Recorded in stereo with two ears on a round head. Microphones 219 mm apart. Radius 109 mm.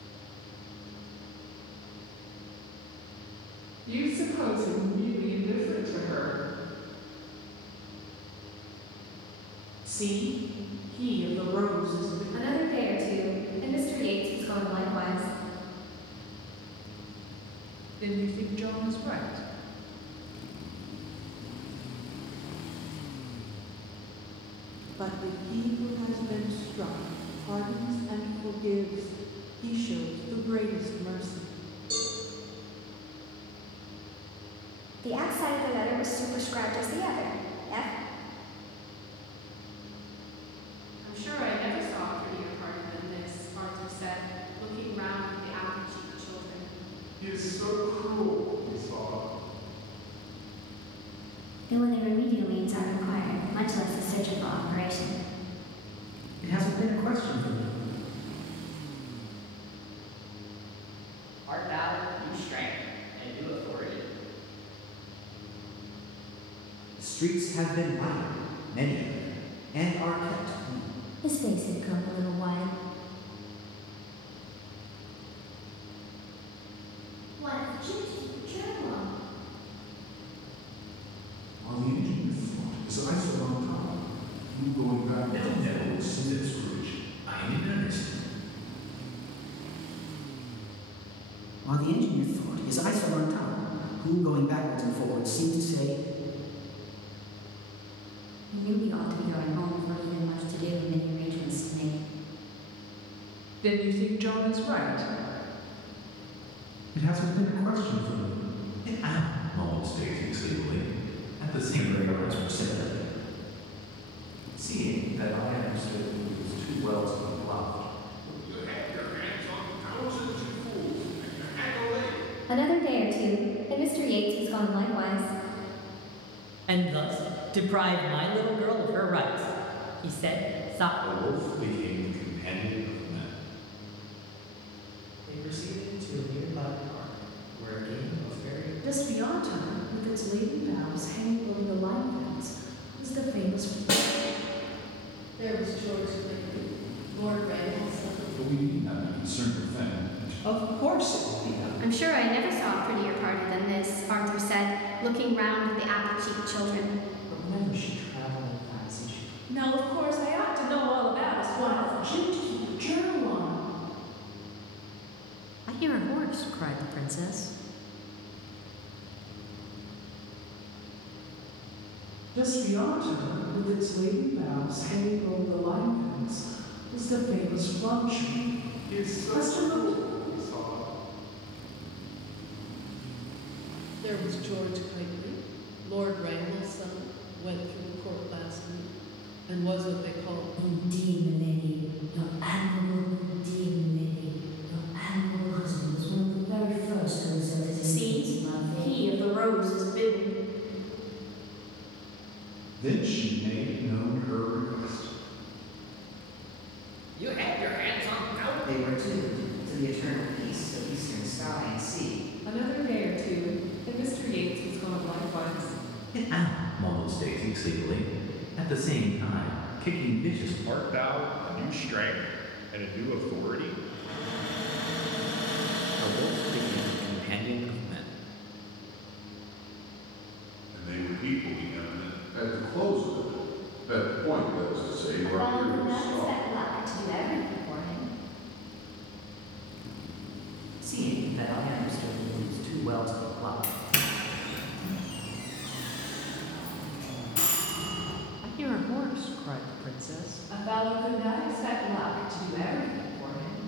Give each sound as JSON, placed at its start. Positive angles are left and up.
{"t": 3.9, "sound": "a woman speaking", "side_deg": -65, "distance_m": 1.3}
{"t": 9.8, "sound": "a woman speaking", "side_deg": -15, "distance_m": 1.0}
{"t": 12.3, "sound": "a woman speaking", "side_deg": -55, "distance_m": 1.6}
{"t": 18.0, "sound": "a woman speaking", "side_deg": -35, "distance_m": 0.6}
{"t": 25.0, "sound": "a woman speaking", "side_deg": -15, "distance_m": 0.8}
{"t": 31.9, "sound": "a cowbell", "side_deg": -35, "distance_m": 2.0}
{"t": 35.0, "sound": "a woman speaking", "side_deg": -15, "distance_m": 0.8}
{"t": 41.0, "sound": "a woman speaking", "side_deg": -60, "distance_m": 1.3}
{"t": 47.2, "sound": "a man speaking", "side_deg": -65, "distance_m": 1.8}
{"t": 51.7, "sound": "a woman speaking", "side_deg": 65, "distance_m": 0.9}
{"t": 56.4, "sound": "a man speaking", "side_deg": 35, "distance_m": 1.7}
{"t": 61.5, "sound": "a man speaking", "side_deg": -75, "distance_m": 1.0}
{"t": 67.0, "sound": "a man speaking", "side_deg": 35, "distance_m": 0.5}
{"t": 71.2, "sound": "a woman speaking", "side_deg": 20, "distance_m": 0.6}
{"t": 77.4, "sound": "a woman speaking", "side_deg": -60, "distance_m": 1.3}
{"t": 81.6, "sound": "a man speaking", "side_deg": -65, "distance_m": 1.6}
{"t": 85.3, "sound": "a man speaking", "side_deg": -35, "distance_m": 1.2}
{"t": 91.7, "sound": "a man speaking", "side_deg": 70, "distance_m": 0.9}
{"t": 98.5, "sound": "a woman speaking", "side_deg": -70, "distance_m": 1.1}
{"t": 103.6, "sound": "a woman speaking", "side_deg": -60, "distance_m": 0.8}
{"t": 107.0, "sound": "a man speaking", "side_deg": 70, "distance_m": 1.4}
{"t": 108.8, "sound": "a man speaking", "side_deg": 75, "distance_m": 1.1}
{"t": 111.6, "sound": "a man speaking", "side_deg": -80, "distance_m": 1.2}
{"t": 114.6, "sound": "a man speaking", "side_deg": -55, "distance_m": 1.9}
{"t": 118.4, "sound": "a man speaking", "side_deg": -50, "distance_m": 1.7}
{"t": 122.5, "sound": "a woman speaking", "side_deg": 20, "distance_m": 0.8}
{"t": 126.7, "sound": "a woman speaking", "side_deg": -60, "distance_m": 0.5}
{"t": 131.0, "sound": "a man speaking", "side_deg": -25, "distance_m": 1.3}
{"t": 135.3, "sound": "a man speaking", "side_deg": -25, "distance_m": 1.4}
{"t": 138.8, "sound": "a woman speaking", "side_deg": -45, "distance_m": 0.9}
{"t": 143.9, "sound": "a snare drum", "side_deg": 40, "distance_m": 1.7}
{"t": 145.4, "sound": "a woman speaking", "side_deg": -40, "distance_m": 1.8}
{"t": 148.4, "sound": "a man speaking", "side_deg": -20, "distance_m": 0.9}
{"t": 150.4, "sound": "a man speaking", "side_deg": 30, "distance_m": 1.1}
{"t": 151.8, "sound": "a woman speaking", "side_deg": -40, "distance_m": 0.7}
{"t": 157.3, "sound": "a woman speaking", "side_deg": 70, "distance_m": 0.9}
{"t": 159.5, "sound": "a woman speaking", "side_deg": -45, "distance_m": 1.0}
{"t": 161.5, "sound": "a woman speaking", "side_deg": -30, "distance_m": 1.7}
{"t": 165.7, "sound": "a woman speaking", "side_deg": 50, "distance_m": 0.5}
{"t": 172.3, "sound": "a woman speaking", "side_deg": -70, "distance_m": 1.0}
{"t": 178.9, "sound": "a man speaking", "side_deg": 80, "distance_m": 1.2}
{"t": 184.0, "sound": "a woman speaking", "side_deg": -25, "distance_m": 0.6}
{"t": 190.6, "sound": "a woman speaking", "side_deg": 20, "distance_m": 1.2}
{"t": 193.1, "sound": "a woman speaking", "side_deg": -55, "distance_m": 2.0}
{"t": 197.8, "sound": "a woman speaking", "side_deg": 75, "distance_m": 1.1}
{"t": 202.8, "sound": "a man speaking", "side_deg": -15, "distance_m": 1.5}
{"t": 207.2, "sound": "a man speaking", "side_deg": -35, "distance_m": 0.8}
{"t": 208.6, "sound": "a man speaking", "side_deg": -35, "distance_m": 1.7}
{"t": 212.4, "sound": "a woman speaking", "side_deg": 25, "distance_m": 1.0}
{"t": 216.1, "sound": "a man speaking", "side_deg": 40, "distance_m": 0.8}
{"t": 220.7, "sound": "a man speaking", "side_deg": -35, "distance_m": 0.6}
{"t": 223.9, "sound": "a cupboard door", "side_deg": 15, "distance_m": 1.5}
{"t": 226.0, "sound": "a man speaking", "side_deg": -45, "distance_m": 0.5}
{"t": 230.7, "sound": "a man speaking", "side_deg": -20, "distance_m": 1.1}
{"t": 232.3, "sound": "a man speaking", "side_deg": -80, "distance_m": 1.9}
{"t": 235.2, "sound": "a woman speaking", "side_deg": 20, "distance_m": 2.0}
{"t": 240.8, "sound": "a man speaking", "side_deg": -70, "distance_m": 1.1}
{"t": 243.6, "sound": "a doorbell", "side_deg": 35, "distance_m": 0.8}
{"t": 248.4, "sound": "a woman speaking", "side_deg": -5, "distance_m": 0.6}
{"t": 250.5, "sound": "a woman speaking", "side_deg": -15, "distance_m": 1.0}